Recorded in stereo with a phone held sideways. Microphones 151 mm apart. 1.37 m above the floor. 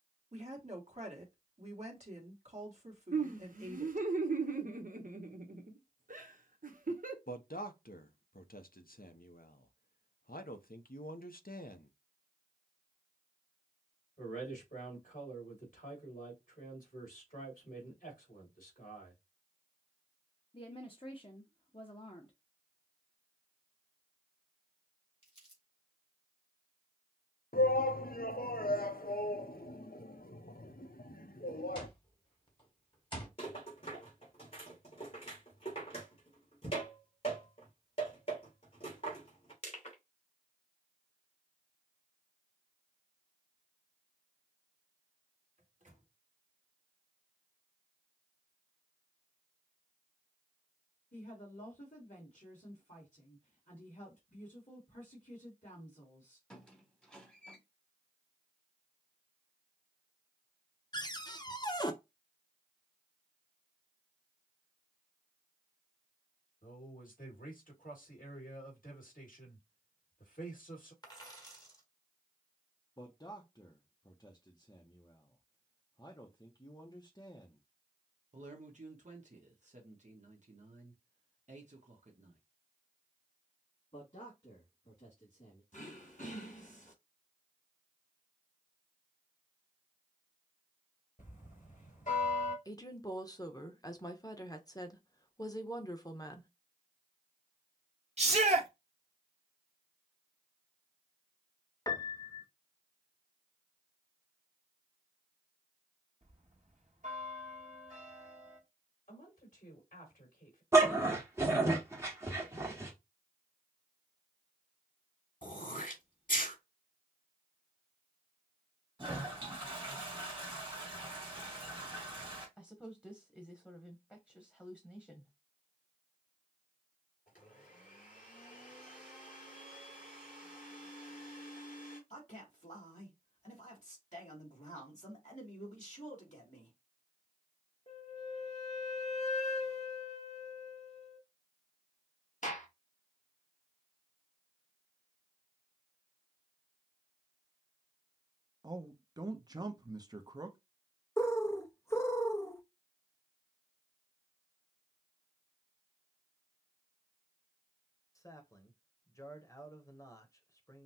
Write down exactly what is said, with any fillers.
We had no credit. We went in, called for food, and ate it. But doctor, protested Samuel, I don't think you understand. A reddish-brown color with the tiger-like transverse stripes made an excellent disguise. The administration was alarmed. Drop me a heart, asshole! He had a lot of adventures and fighting, and he helped beautiful persecuted damsels. So, as they raced across the area of devastation, the face of... But doctor, protested Samuel, I don't think you understand. Palermo, June twentieth, seventeen ninety-nine, eight o'clock at night. But doctor, protested Samuel. Adrian Bolsover, as my father had said, was a wonderful man. Shit! A month or two after Kate... I suppose this is a sort of infectious hallucination. I can't fly, and if I have to stay on the ground, some enemy will be sure to get me. Oh, don't jump, Mister Crook. Sapling, jarred out of the notch, springs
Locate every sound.
0.3 s a woman speaking: 50° right (ahead or behind), 1.4 m
3.1 s laughter: 65° right (ahead or behind), 0.9 m
7.3 s a man speaking: 75° left (ahead or behind), 0.6 m
14.2 s a man speaking: 65° left (ahead or behind), 3 m
20.5 s a woman speaking: 35° left (ahead or behind), 0.7 m
25.2 s crumpling: 45° left (ahead or behind), 3 m
27.5 s a shout: 80° left, 0.6 m
31.8 s an alarm clock: 35° left (ahead or behind), 1.7 m
33.4 s a rattle: 45° left (ahead or behind), 3 m
39.6 s crushing: 50° left (ahead or behind), 1.8 m
45.6 s a microwave: 55° right (ahead or behind), 1.4 m
51.1 s a woman speaking: 55° left (ahead or behind), 1.8 m
56.5 s a squeak: 5° left (ahead or behind), 1.2 m
60.9 s a cupboard door: 25° left (ahead or behind), 0.6 m
66.6 s a man speaking: 65° left (ahead or behind), 2 m
71.0 s a dropped coin: 30° left (ahead or behind), 1.3 m
73.0 s a man speaking: 25° left (ahead or behind), 0.6 m
78.3 s a man speaking: 55° right (ahead or behind), 0.9 m
83.9 s a man speaking: 45° left (ahead or behind), 2.5 m
85.7 s throat clearing: 60° left (ahead or behind), 2 m
91.2 s a bell: 65° left (ahead or behind), 3.5 m
92.7 s a woman speaking: 25° left (ahead or behind), 0.8 m
98.2 s a shout: 45° right (ahead or behind), 1.5 m
101.9 s a piano: 25° left (ahead or behind), 0.5 m
106.2 s a bell: 60° right (ahead or behind), 1.6 m
109.1 s a woman speaking: 60° left (ahead or behind), 3.5 m
110.7 s a dog barking: 20° right (ahead or behind), 1.1 m
115.4 s throat clearing: 65° left (ahead or behind), 1.6 m
119.0 s a toilet flushing: 35° right (ahead or behind), 1.8 m
122.6 s a woman speaking: 10° left (ahead or behind), 0.9 m
127.3 s a blender: 60° left (ahead or behind), 2 m
132.1 s a man speaking: 50° left (ahead or behind), 2.5 m
137.9 s a flute: 45° left (ahead or behind), 1.1 m
142.4 s a gunshot: 55° left (ahead or behind), 1.2 m
148.6 s a man speaking: 25° right (ahead or behind), 0.7 m
151.2 s a bird: 15° left (ahead or behind), 0.6 m
158.2 s a man speaking: 20° left (ahead or behind), 0.9 m